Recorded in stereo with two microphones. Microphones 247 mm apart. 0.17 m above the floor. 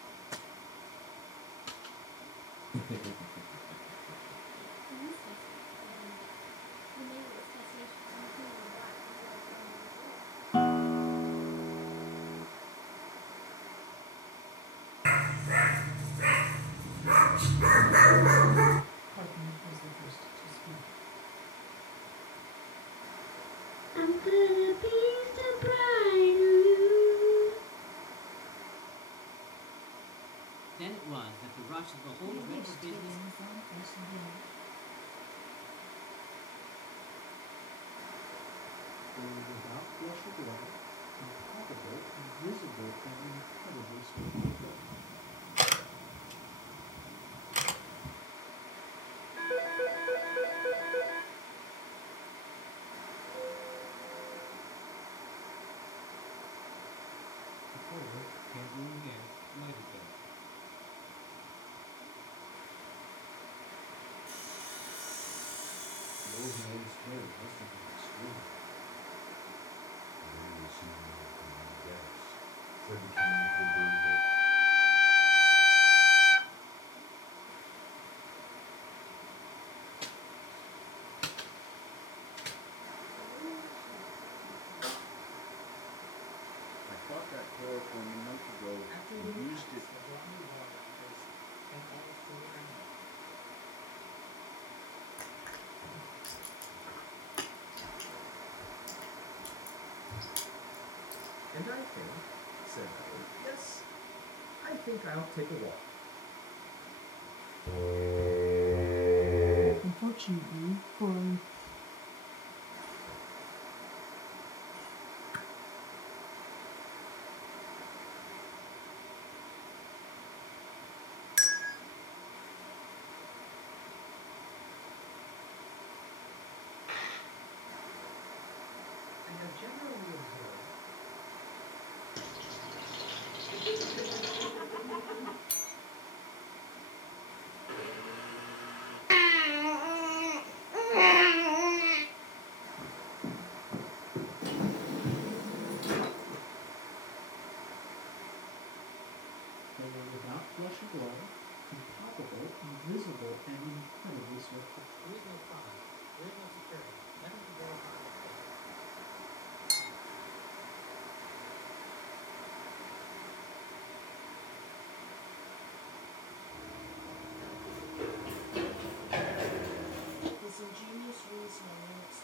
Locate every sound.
0.3 s footsteps: 10° right (ahead or behind), 0.5 m; by 3.2 s 70° right (ahead or behind), 3 m
2.7 s laughter: 10° right (ahead or behind), 5 m
4.9 s a woman speaking: 35° right (ahead or behind), 5.5 m
10.5 s a guitar: 20° left (ahead or behind), 0.7 m
15.1 s a dog barking: 45° right (ahead or behind), 0.6 m
19.1 s a woman speaking: 45° right (ahead or behind), 7 m
23.9 s singing: 50° left (ahead or behind), 0.8 m
30.8 s a man speaking: centre (ahead or behind), 1.4 m
32.2 s a woman speaking: 35° right (ahead or behind), 2.5 m
39.2 s a man speaking: 25° left (ahead or behind), 4.5 m
44.2 s a camera shutter: 30° right (ahead or behind), 0.8 m
49.4 s a phone ringing: 40° right (ahead or behind), 4 m
53.3 s a piano: 20° right (ahead or behind), 2.5 m
57.7 s a man speaking: 25° left (ahead or behind), 4 m
64.3 s sawing: 60° right (ahead or behind), 2.5 m
66.2 s a man speaking: 40° right (ahead or behind), 5.5 m
70.2 s a man speaking: 45° right (ahead or behind), 5.5 m
73.2 s a trumpet: centre (ahead or behind), 1.0 m
80.0 s footsteps: 20° right (ahead or behind), 1.8 m; by 82.6 s 45° right (ahead or behind), 2.5 m
83.2 s a woman speaking: 70° right (ahead or behind), 3.5 m
84.8 s a snare drum: 55° right (ahead or behind), 2 m
86.9 s a man speaking: centre (ahead or behind), 3 m
88.9 s a man speaking: 50° right (ahead or behind), 4 m
95.2 s crushing: 15° left (ahead or behind), 3 m
101.5 s a man speaking: 55° right (ahead or behind), 3 m
107.7 s singing: 20° left (ahead or behind), 2.5 m
109.8 s a woman speaking: 25° right (ahead or behind), 1.1 m
111.5 s a cough: 45° right (ahead or behind), 6 m
115.3 s a whoosh: 45° left (ahead or behind), 1.3 m
121.4 s a bell: 55° right (ahead or behind), 0.8 m
126.9 s a dropped coin: 30° left (ahead or behind), 3.5 m
129.3 s a man speaking: 55° right (ahead or behind), 3 m
132.2 s frying: 15° left (ahead or behind), 4 m
133.5 s laughter: 10° left (ahead or behind), 1.0 m
135.5 s a bell: 20° left (ahead or behind), 2.5 m
137.7 s a blender: 75° right (ahead or behind), 2.5 m
139.1 s a baby crying: 15° right (ahead or behind), 1.2 m
142.8 s footsteps: 15° left (ahead or behind), 2.5 m; by 145.3 s 55° right (ahead or behind), 3 m
144.4 s a drawer: 45° right (ahead or behind), 4.5 m
149.8 s a man speaking: 65° right (ahead or behind), 3 m
155.0 s a man speaking: 5° right (ahead or behind), 5 m
159.7 s a bell: 70° right (ahead or behind), 1.5 m
166.5 s running footsteps: 10° right (ahead or behind), 5 m; by 170.3 s 25° right (ahead or behind), 3.5 m
170.4 s a woman speaking: 55° right (ahead or behind), 5 m